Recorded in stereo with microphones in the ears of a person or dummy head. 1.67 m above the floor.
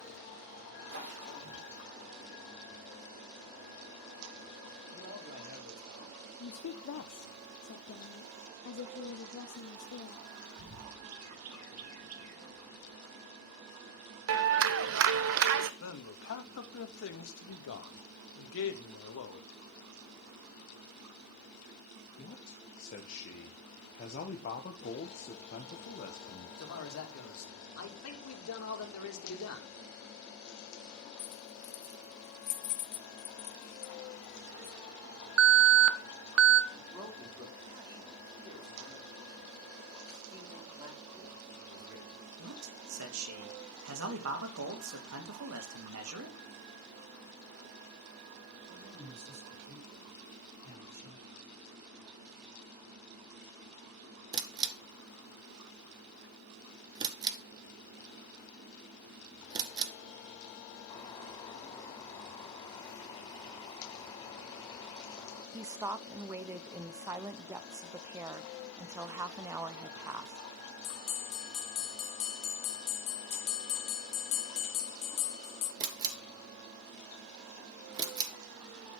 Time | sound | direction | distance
0.9 | a whoosh | 55° right (ahead or behind) | 4.5 m
4.9 | a man speaking | 55° right (ahead or behind) | 4 m
6.4 | a woman speaking | 60° left (ahead or behind) | 0.8 m
10.6 | a bird | 40° right (ahead or behind) | 1.4 m
14.3 | a clap | 70° right (ahead or behind) | 0.8 m
15.8 | a man speaking | 75° left (ahead or behind) | 1.9 m
22.2 | a man speaking | 50° left (ahead or behind) | 1.6 m
26.6 | a man speaking | 85° left | 3 m
31.2 | keys jangling | 45° left (ahead or behind) | 1.5 m
35.4 | an alarm | 65° right (ahead or behind) | 0.7 m
36.7 | a man speaking | 20° right (ahead or behind) | 4 m
42.4 | a man speaking | 85° right | 2.5 m
48.7 | a man speaking | 55° right (ahead or behind) | 5.5 m
54.3 | a camera shutter | 20° right (ahead or behind) | 1.6 m
60.9 | a bird | 20° left (ahead or behind) | 4 m
65.5 | a woman speaking | 20° right (ahead or behind) | 0.8 m
70.8 | a bell | 30° left (ahead or behind) | 1.4 m
75.8 | a camera shutter | 15° right (ahead or behind) | 2.5 m